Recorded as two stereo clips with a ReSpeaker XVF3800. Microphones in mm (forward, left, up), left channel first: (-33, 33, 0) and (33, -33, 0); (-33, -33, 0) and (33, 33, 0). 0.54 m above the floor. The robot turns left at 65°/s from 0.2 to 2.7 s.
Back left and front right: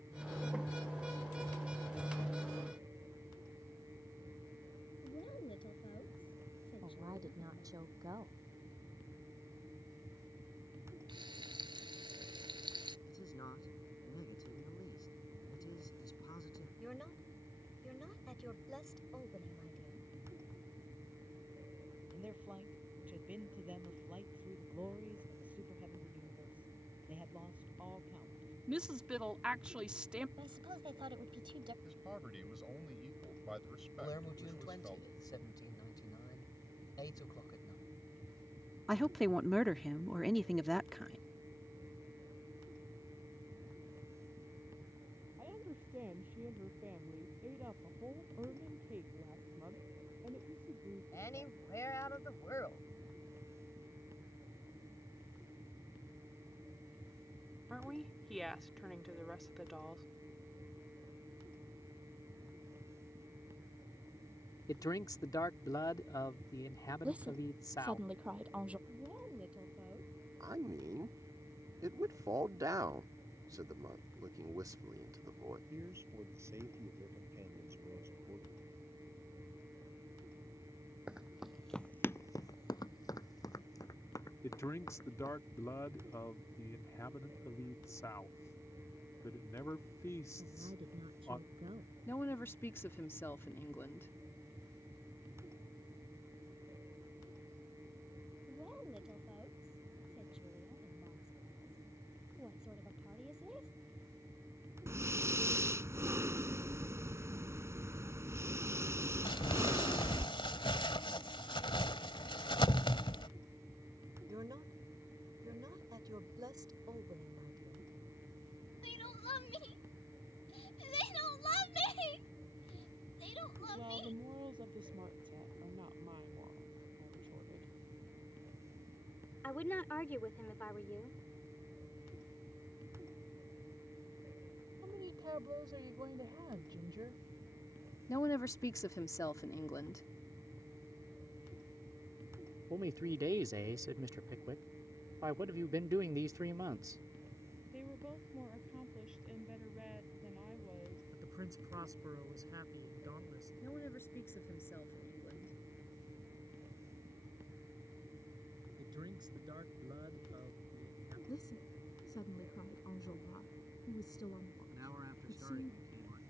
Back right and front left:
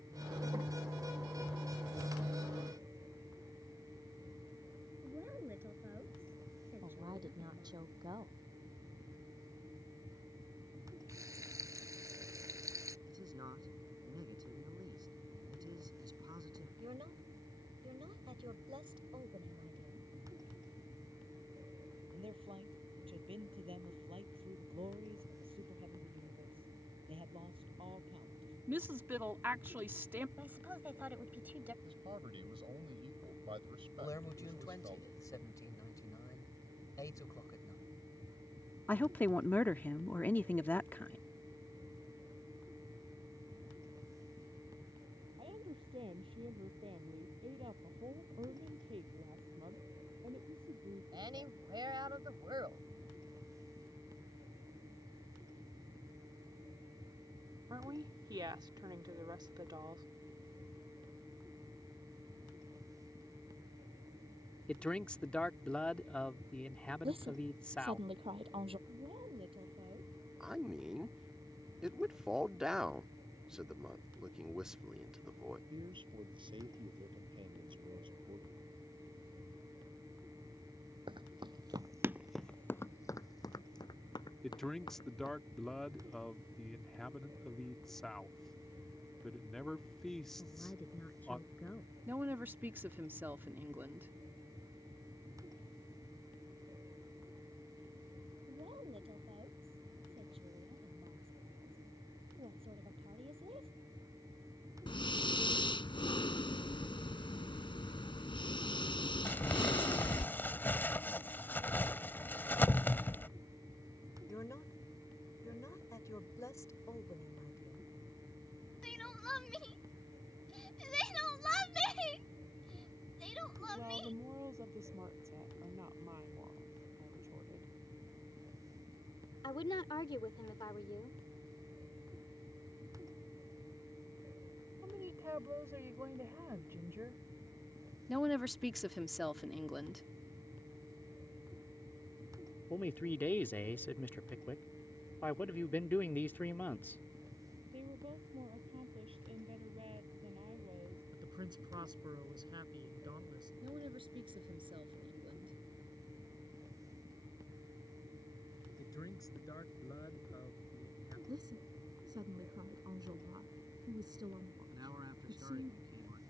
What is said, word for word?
Well, little folks. Well, why did not Joe go? It is not negative in the least. It is as positive. You're not. You're not at your blessed opening, my dear. In their flight, which had been to them a flight through the glories of the super-heavenly universe, they had lost all count. Missus Biddle actually stamped. I suppose they thought it would be too different. His poverty was only equaled by the respect. Palermo, June twentieth, seventeen ninety-nine, eight o'clock at night. I hope they won't murder him or anything of that kind. I understand she and her family ate up the whole Irving cake last month, and it disagrees. Anywhere out of the world. Aren't we? He asked, turning to the rest of the dolls. It drinks the dark blood of the inhabitants Listen, of the South. Suddenly cried Angel. Well, little folks. I mean, it would fall down, said the monk, looking wistfully into the void. Fears for the safety of their companions rose accordingly. It drinks the dark blood of the inhabitant of the South, but it never feasts. Well, why did not on... go? No one ever speaks of himself in England. Well, little folks, said Julia in mock surprise. What sort of a party is this? You're not, you're not at your blessed opening, my dear. They don't love me. They don't love me. They don't love well, me. Well, the morals of the smart set are not my morals, I retorted. I would not argue with him if I were you. How many tableaux are you going to have, Ginger? No one ever speaks of himself in England. Only three days, eh? Said Mister Pickwick. Why, what have you been doing these three months? They were both more accomplished and better read than I was. But the Prince Prospero was happy and dauntless. No one ever speaks of himself in England. It drinks the dark blood of the inhabitants. Listen, suddenly cried Enjolras, who was still on the watch. An hour after starting,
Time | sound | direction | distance
5.0 | a woman speaking | 110° left | ?
6.8 | a woman speaking | 5° left | ?
11.1 | frying | 10° right | ?
13.1 | a man speaking | 90° left | ?
16.8 | a woman speaking | 50° left | ?
22.1 | a man speaking | 30° left | ?
28.7 | a woman speaking | 20° left | ?
30.4 | a woman speaking | 25° right | ?
31.8 | a man speaking | 40° left | ?
34.0 | a man speaking | 175° left | ?
38.9 | a woman speaking | 140° right | ?
45.4 | a woman speaking | 25° left | ?
51.1 | a woman speaking | 80° left | ?
57.7 | a woman speaking | 45° left | ?
64.7 | a man speaking | 155° left | ?
67.0 | a woman speaking | 30° left | ?
68.9 | a woman speaking | 35° left | ?
70.4 | a man speaking | 35° right | ?
75.7 | a man speaking | 15° left | ?
81.1 | running footsteps | 35° left | ?
84.4 | a man speaking | 145° left | ?
90.4 | a woman speaking | 65° right | ?
92.1 | a woman speaking | 95° left | ?
98.5 | a woman speaking | 40° left | ?
104.9 | breathing | 105° right | ?
109.2 | crumpling | 155° left | ?
114.3 | a woman speaking | 85° right | ?
118.8 | crying | 140° left | ?
123.7 | a woman speaking | 15° right | ?
129.4 | a woman speaking | 160° right | ?
134.8 | a woman speaking | 10° right | ?
138.1 | a woman speaking | 135° left | ?
142.7 | a man speaking | 75° right | ?
147.7 | a woman speaking | 40° left | ?
151.1 | a man speaking | 5° left | ?
153.6 | a woman speaking | 70° left | ?
158.8 | a man speaking | 85° right | ?
161.3 | a woman speaking | 90° left | ?
164.7 | a man speaking | 5° left | ?